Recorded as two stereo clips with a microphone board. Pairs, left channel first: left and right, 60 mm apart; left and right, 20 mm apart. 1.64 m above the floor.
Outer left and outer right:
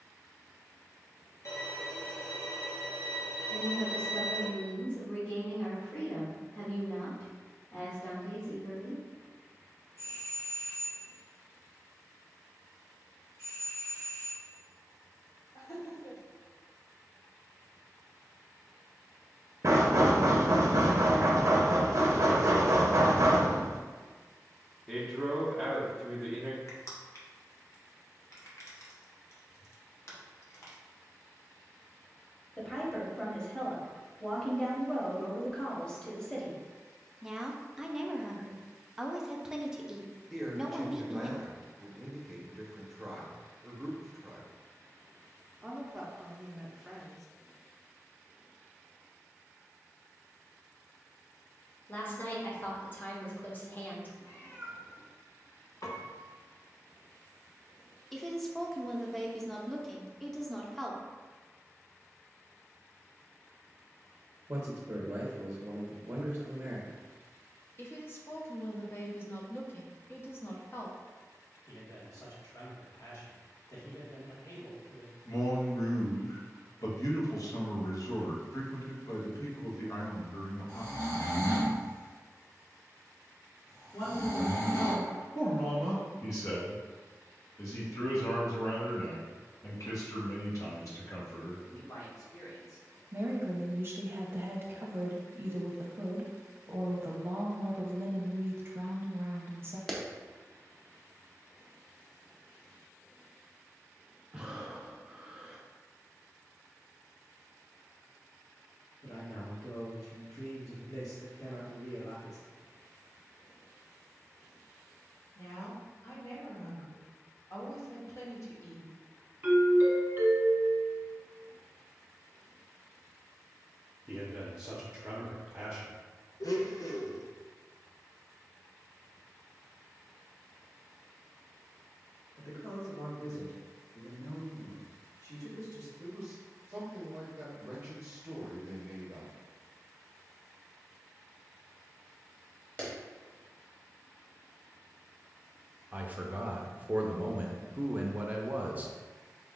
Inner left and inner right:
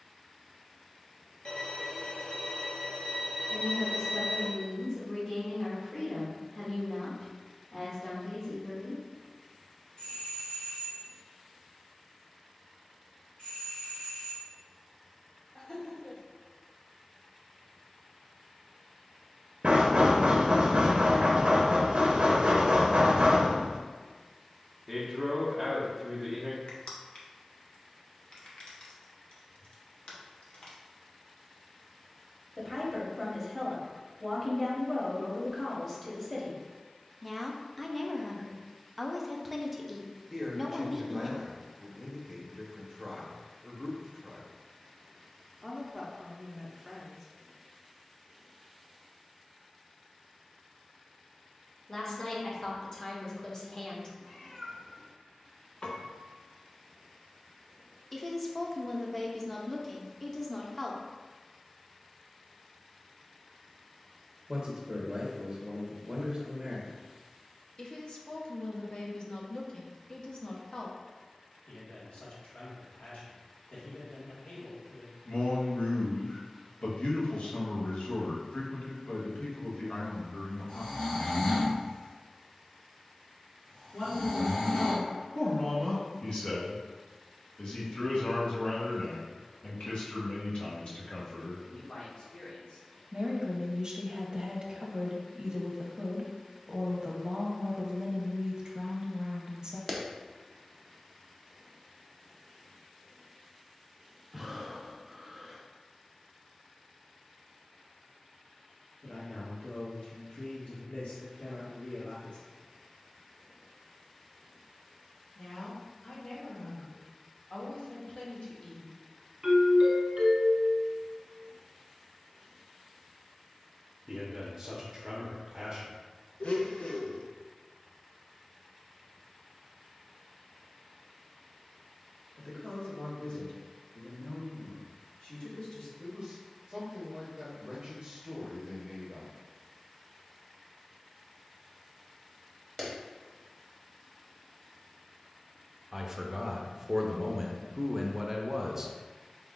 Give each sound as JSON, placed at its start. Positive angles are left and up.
{"t": 1.4, "sound": "a violin", "side_deg": 55, "distance_m": 0.7}
{"t": 3.5, "sound": "a woman speaking", "side_deg": 55, "distance_m": 1.2}
{"t": 10.0, "sound": "a doorbell", "side_deg": 60, "distance_m": 1.6}
{"t": 15.6, "sound": "laughter", "side_deg": 55, "distance_m": 0.8}
{"t": 19.6, "sound": "knocking", "side_deg": -55, "distance_m": 0.5}
{"t": 24.9, "sound": "a man speaking", "side_deg": 10, "distance_m": 0.8}
{"t": 26.7, "sound": "crushing", "side_deg": 50, "distance_m": 0.8}
{"t": 32.6, "sound": "a woman speaking", "side_deg": 15, "distance_m": 1.1}
{"t": 37.2, "sound": "a woman speaking", "side_deg": -10, "distance_m": 0.5}
{"t": 40.3, "sound": "a man speaking", "side_deg": 0, "distance_m": 1.0}
{"t": 45.6, "sound": "a woman speaking", "side_deg": 0, "distance_m": 0.6}
{"t": 51.9, "sound": "a woman speaking", "side_deg": 30, "distance_m": 1.0}
{"t": 54.2, "sound": "a cat meowing", "side_deg": 45, "distance_m": 1.9}
{"t": 55.8, "sound": "a piano", "side_deg": 70, "distance_m": 0.6}
{"t": 58.1, "sound": "a woman speaking", "side_deg": 5, "distance_m": 0.7}
{"t": 64.5, "sound": "a man speaking", "side_deg": -35, "distance_m": 0.6}
{"t": 67.8, "sound": "a woman speaking", "side_deg": 40, "distance_m": 0.7}
{"t": 71.7, "sound": "a man speaking", "side_deg": 75, "distance_m": 1.5}
{"t": 75.2, "sound": "a man speaking", "side_deg": 75, "distance_m": 0.9}
{"t": 80.7, "sound": "snoring", "side_deg": 80, "distance_m": 1.7}
{"t": 83.9, "sound": "a woman speaking", "side_deg": 65, "distance_m": 1.3}
{"t": 85.3, "sound": "a man speaking", "side_deg": 65, "distance_m": 0.9}
{"t": 91.7, "sound": "a man speaking", "side_deg": 70, "distance_m": 1.5}
{"t": 93.1, "sound": "a woman speaking", "side_deg": -40, "distance_m": 0.7}
{"t": 99.9, "sound": "a clap", "side_deg": 0, "distance_m": 0.6}
{"t": 104.3, "sound": "breathing", "side_deg": -15, "distance_m": 0.7}
{"t": 109.0, "sound": "a man speaking", "side_deg": 75, "distance_m": 1.2}
{"t": 115.3, "sound": "a woman speaking", "side_deg": 55, "distance_m": 1.0}
{"t": 119.4, "sound": "a doorbell", "side_deg": -30, "distance_m": 1.2}
{"t": 124.1, "sound": "a man speaking", "side_deg": -20, "distance_m": 0.8}
{"t": 126.4, "sound": "a blender", "side_deg": 75, "distance_m": 0.5}
{"t": 132.4, "sound": "a woman speaking", "side_deg": 60, "distance_m": 1.3}
{"t": 136.0, "sound": "a man speaking", "side_deg": -25, "distance_m": 0.7}
{"t": 142.8, "sound": "a clap", "side_deg": 25, "distance_m": 1.1}
{"t": 145.9, "sound": "a man speaking", "side_deg": -25, "distance_m": 0.5}